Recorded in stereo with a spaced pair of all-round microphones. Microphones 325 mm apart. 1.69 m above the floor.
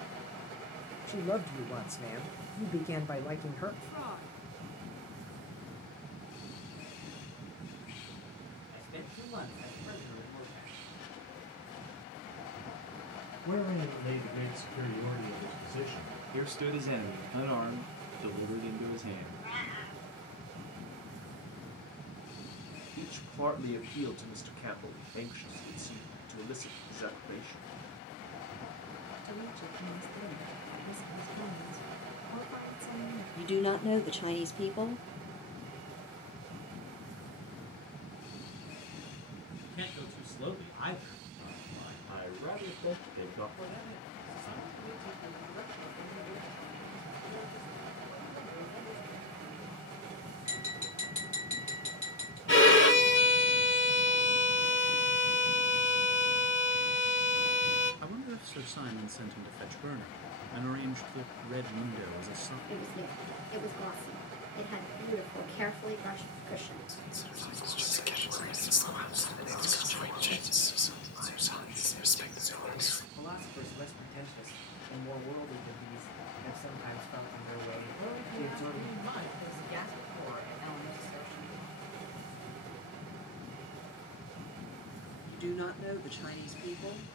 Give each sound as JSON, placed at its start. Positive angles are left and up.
{"t": 1.1, "sound": "a man speaking", "side_deg": 10, "distance_m": 0.7}
{"t": 3.8, "sound": "a woman speaking", "side_deg": 60, "distance_m": 0.7}
{"t": 8.7, "sound": "a man speaking", "side_deg": 55, "distance_m": 2.5}
{"t": 13.4, "sound": "a man speaking", "side_deg": 75, "distance_m": 1.1}
{"t": 16.3, "sound": "a man speaking", "side_deg": -65, "distance_m": 0.9}
{"t": 19.4, "sound": "a cat meowing", "side_deg": 20, "distance_m": 1.3}
{"t": 23.0, "sound": "a man speaking", "side_deg": 60, "distance_m": 1.0}
{"t": 29.2, "sound": "a woman speaking", "side_deg": 60, "distance_m": 0.8}
{"t": 33.4, "sound": "a woman speaking", "side_deg": 20, "distance_m": 0.6}
{"t": 39.6, "sound": "a man speaking", "side_deg": 40, "distance_m": 1.6}
{"t": 42.1, "sound": "a man speaking", "side_deg": -65, "distance_m": 1.1}
{"t": 43.6, "sound": "a man speaking", "side_deg": 50, "distance_m": 2.5}
{"t": 50.5, "sound": "tapping", "side_deg": 60, "distance_m": 2.0}
{"t": 52.5, "sound": "a violin", "side_deg": 35, "distance_m": 1.3}
{"t": 58.0, "sound": "a man speaking", "side_deg": -40, "distance_m": 0.5}
{"t": 62.7, "sound": "a woman speaking", "side_deg": 35, "distance_m": 1.6}
{"t": 66.9, "sound": "whispering", "side_deg": 50, "distance_m": 0.5}
{"t": 73.2, "sound": "a man speaking", "side_deg": 60, "distance_m": 2.0}
{"t": 78.0, "sound": "a woman speaking", "side_deg": 45, "distance_m": 1.8}
{"t": 79.4, "sound": "a woman speaking", "side_deg": 85, "distance_m": 2.0}
{"t": 85.3, "sound": "a woman speaking", "side_deg": 40, "distance_m": 1.1}